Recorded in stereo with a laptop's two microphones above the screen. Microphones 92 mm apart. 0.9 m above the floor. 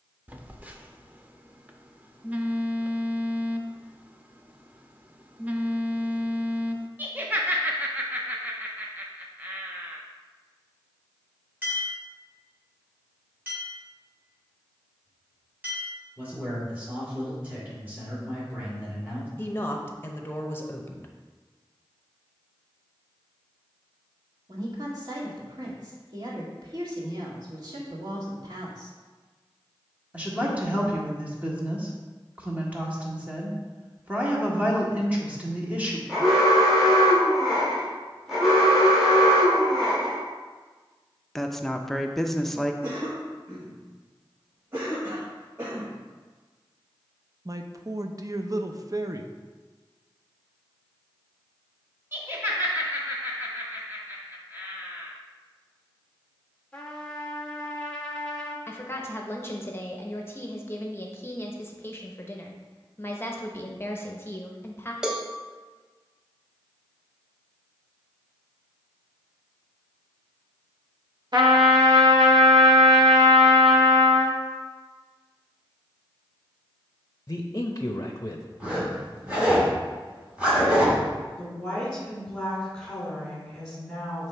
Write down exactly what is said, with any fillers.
was aware of the soft little tick in the center of my brain that announced He knocked, and the door was opened. When he caught sight of the prince, he uttered piercing yells which shook the walls of the palace. "I should like to help you in this business," Clement Austin said, "for I have a vital interest in the issue." That's not very businesslike. My poor dear little fairy. I forgot to have luncheon today, and your tea has given me a keen anticipation for dinner. My zest would be embarrassing to you, and path. The ink you write with. The white and black coloring is now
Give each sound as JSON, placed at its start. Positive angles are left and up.
{"t": 0.3, "sound": "a phone buzzing", "side_deg": -20, "distance_m": 0.6}
{"t": 7.0, "sound": "laughter", "side_deg": -20, "distance_m": 0.6}
{"t": 11.6, "sound": "a clink", "side_deg": -20, "distance_m": 2.0}
{"t": 16.2, "sound": "a man speaking", "side_deg": -20, "distance_m": 2.0}
{"t": 19.4, "sound": "a woman speaking", "side_deg": 25, "distance_m": 0.8}
{"t": 24.5, "sound": "a woman speaking", "side_deg": -50, "distance_m": 2.0}
{"t": 30.1, "sound": "a woman speaking", "side_deg": -15, "distance_m": 1.5}
{"t": 36.1, "sound": "an alarm", "side_deg": 0, "distance_m": 1.7}
{"t": 41.4, "sound": "a woman speaking", "side_deg": 0, "distance_m": 0.5}
{"t": 42.8, "sound": "a cough", "side_deg": -35, "distance_m": 1.3}
{"t": 47.5, "sound": "a man speaking", "side_deg": -40, "distance_m": 0.5}
{"t": 52.1, "sound": "laughter", "side_deg": -25, "distance_m": 1.9}
{"t": 56.7, "sound": "a trumpet", "side_deg": 10, "distance_m": 0.8}
{"t": 58.7, "sound": "a woman speaking", "side_deg": 25, "distance_m": 0.7}
{"t": 65.0, "sound": "a cowbell", "side_deg": -10, "distance_m": 0.8}
{"t": 71.3, "sound": "a trumpet", "side_deg": -55, "distance_m": 0.8}
{"t": 77.3, "sound": "a man speaking", "side_deg": 35, "distance_m": 0.7}
{"t": 78.6, "sound": "a zipper", "side_deg": -15, "distance_m": 1.8}
{"t": 81.4, "sound": "a woman speaking", "side_deg": 5, "distance_m": 2.5}